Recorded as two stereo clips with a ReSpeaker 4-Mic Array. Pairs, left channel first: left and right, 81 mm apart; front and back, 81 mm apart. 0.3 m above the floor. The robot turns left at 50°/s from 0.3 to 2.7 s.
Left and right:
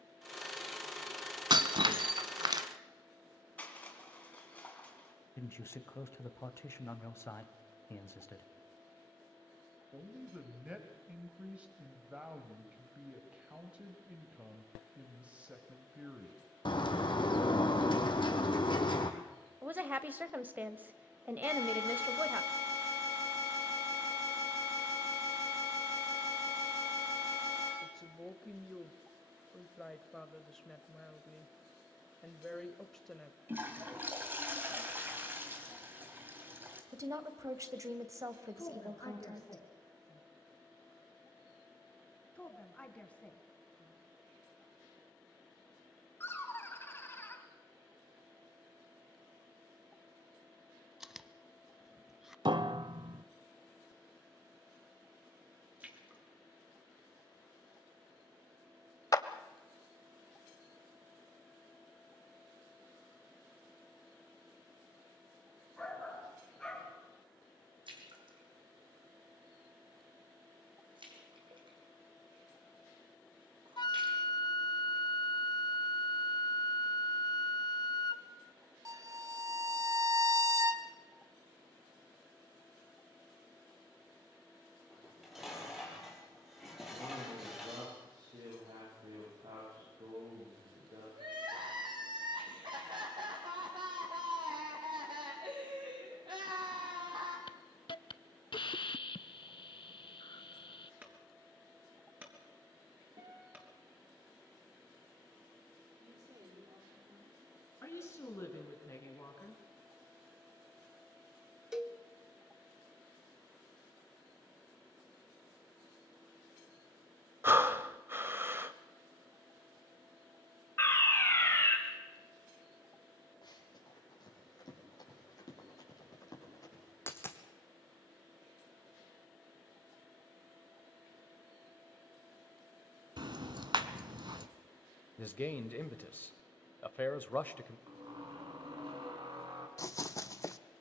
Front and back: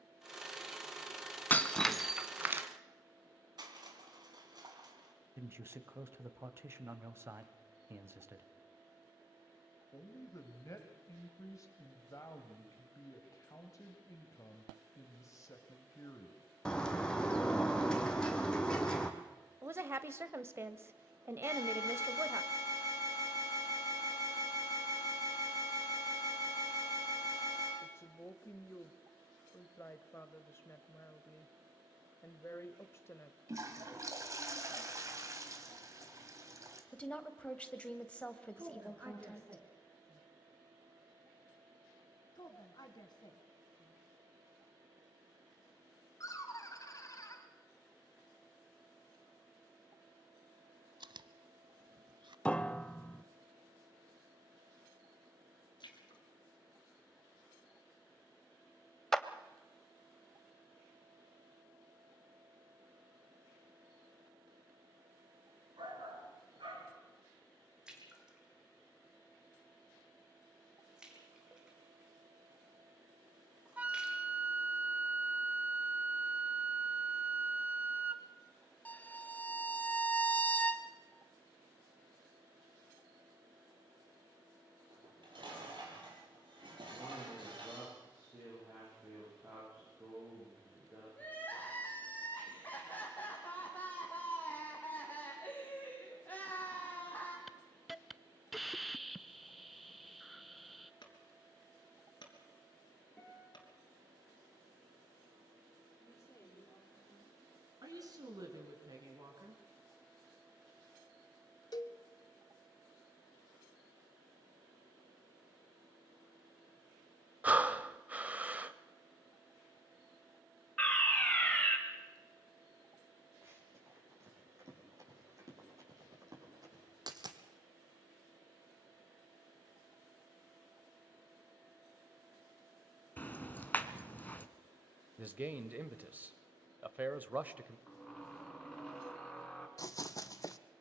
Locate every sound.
1.5 s breaking glass: 65° right, 1.2 m; by 2.7 s 125° right, 1.2 m
3.6 s crushing: 160° left, 2.5 m
5.4 s a man speaking: 135° left, 1.5 m
9.9 s a man speaking: 25° right, 2.0 m
16.6 s a bird: 80° left, 2 m
19.6 s a woman speaking: 145° right, 1.1 m
21.4 s an alarm: 135° right, 9.5 m
27.8 s a woman speaking: 5° left, 1.1 m
33.5 s a toilet flushing: 150° right, 2.5 m
36.9 s a woman speaking: 70° right, 1.7 m
38.6 s a woman speaking: 125° left, 4.5 m
42.4 s a woman speaking: 15° left, 2.5 m
46.2 s laughter: 30° left, 2.5 m
51.0 s chewing: 175° right, 0.6 m
52.5 s a piano: 75° right, 0.5 m
55.8 s a splash: 20° right, 2 m
59.1 s a clap: 80° left, 1.0 m
65.8 s a shout: 170° left, 4 m
67.9 s a splash: 100° right, 3 m
73.8 s a flute: 110° left, 0.9 m
78.8 s a violin: 65° right, 1.0 m
84.9 s dishes clattering: 175° right, 6 m
86.9 s a man speaking: 115° right, 10 m
91.2 s crying: 70° right, 4 m
97.5 s a hiss: 90° left, 0.5 m
101.0 s a clunk: 20° right, 3 m
103.2 s a guitar: 80° right, 8.5 m
106.0 s a woman speaking: 55° right, 8 m
107.8 s a woman speaking: 145° left, 4.5 m
111.7 s a cowbell: 10° right, 1.0 m
117.4 s breathing: 125° right, 0.8 m
120.8 s a fire alarm: 60° left, 2.5 m
123.4 s running footsteps: 120° left, 5.5 m; by 127.0 s 140° left, 6.5 m
127.1 s a dropped coin: 150° left, 1.4 m
133.2 s ticking: 70° right, 1.1 m
135.2 s a man speaking: 135° left, 1.0 m
137.9 s a squeak: 80° right, 2.5 m
139.8 s running footsteps: 40° left, 0.9 m